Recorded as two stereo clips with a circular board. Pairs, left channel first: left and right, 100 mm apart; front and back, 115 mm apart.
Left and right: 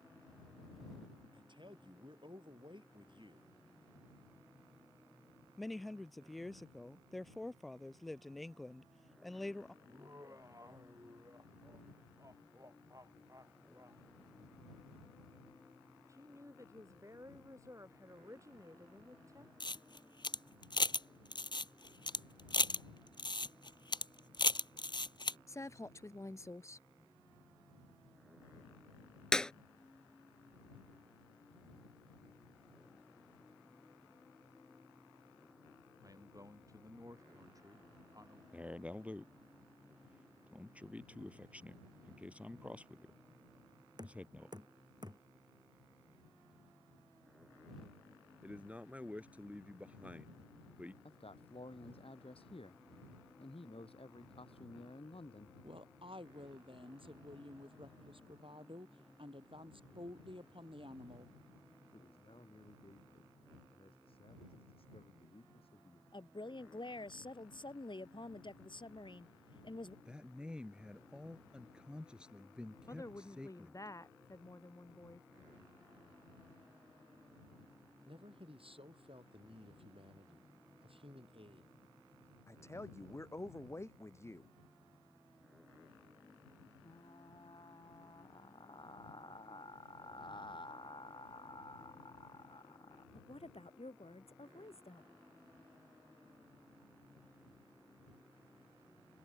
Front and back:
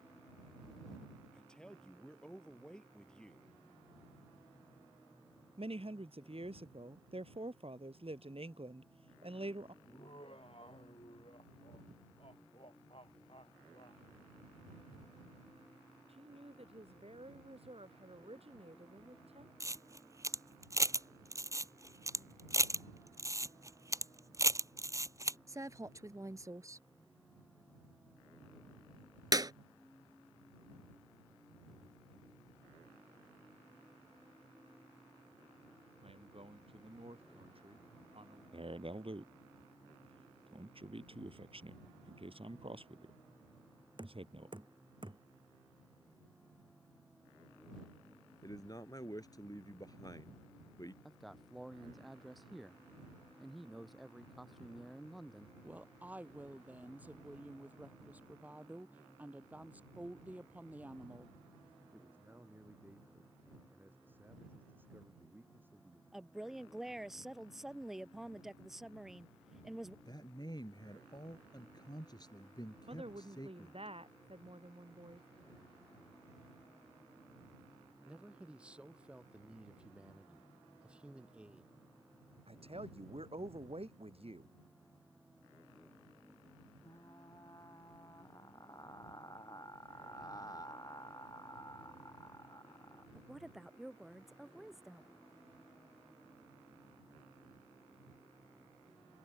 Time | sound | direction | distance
1.3 | a man speaking | 80° right | ?
5.6 | a woman speaking | straight behind | ?
9.8 | laughter | 35° right | ?
16.1 | a woman speaking | 150° right | ?
19.6 | a camera shutter | 120° left | ?
25.5 | a woman speaking | 130° left | ?
29.3 | a clap | 165° left | ?
36.0 | a man speaking | 145° right | ?
38.5 | a man speaking | 165° right | ?
44.0 | knocking | 135° right | ?
48.4 | a man speaking | 25° right | ?
51.0 | a man speaking | 90° left | ?
55.6 | a woman speaking | 105° right | ?
61.9 | a man speaking | 105° left | ?
66.1 | a woman speaking | 95° left | ?
70.0 | a man speaking | 15° right | ?
72.9 | a woman speaking | 145° left | ?
78.0 | a man speaking | 100° right | ?
82.5 | a man speaking | 150° left | ?
86.8 | frying | 55° left | ?
93.2 | a woman speaking | 90° left | ?